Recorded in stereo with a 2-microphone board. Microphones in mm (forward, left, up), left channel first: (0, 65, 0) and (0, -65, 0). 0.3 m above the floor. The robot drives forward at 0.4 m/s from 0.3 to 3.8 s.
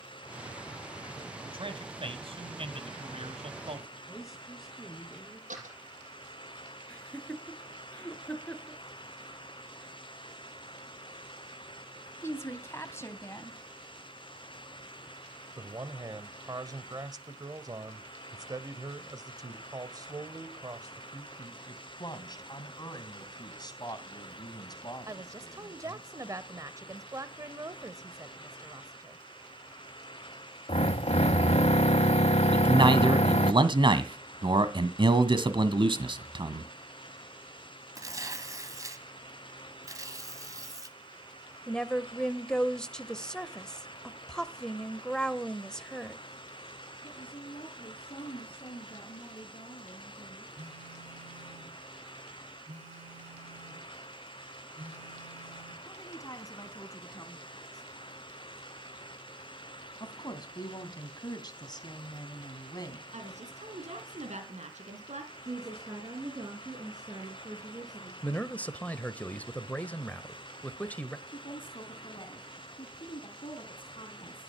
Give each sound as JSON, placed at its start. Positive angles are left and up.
{"t": 1.4, "sound": "a man speaking", "side_deg": -45, "distance_m": 2.5}
{"t": 4.1, "sound": "a woman speaking", "side_deg": 0, "distance_m": 3.5}
{"t": 5.5, "sound": "a door slam", "side_deg": -80, "distance_m": 8.5}
{"t": 6.9, "sound": "laughter", "side_deg": 10, "distance_m": 4.5}
{"t": 12.2, "sound": "a woman speaking", "side_deg": 20, "distance_m": 1.9}
{"t": 15.6, "sound": "a man speaking", "side_deg": -30, "distance_m": 1.4}
{"t": 21.7, "sound": "a man speaking", "side_deg": 35, "distance_m": 2.5}
{"t": 25.1, "sound": "a woman speaking", "side_deg": -25, "distance_m": 1.1}
{"t": 30.7, "sound": "a drill", "side_deg": 55, "distance_m": 0.6}
{"t": 32.5, "sound": "a man speaking", "side_deg": -40, "distance_m": 1.8}
{"t": 38.0, "sound": "tearing paper", "side_deg": -25, "distance_m": 1.6}
{"t": 41.7, "sound": "a woman speaking", "side_deg": 5, "distance_m": 0.9}
{"t": 47.0, "sound": "a woman speaking", "side_deg": 40, "distance_m": 6.0}
{"t": 50.6, "sound": "a phone buzzing", "side_deg": -60, "distance_m": 3.0}
{"t": 55.8, "sound": "a woman speaking", "side_deg": 25, "distance_m": 2.5}
{"t": 60.0, "sound": "a woman speaking", "side_deg": 35, "distance_m": 2.5}
{"t": 63.1, "sound": "a woman speaking", "side_deg": -65, "distance_m": 4.5}
{"t": 65.4, "sound": "a woman speaking", "side_deg": -30, "distance_m": 3.5}
{"t": 68.2, "sound": "a man speaking", "side_deg": 10, "distance_m": 0.9}
{"t": 71.3, "sound": "a woman speaking", "side_deg": 45, "distance_m": 2.5}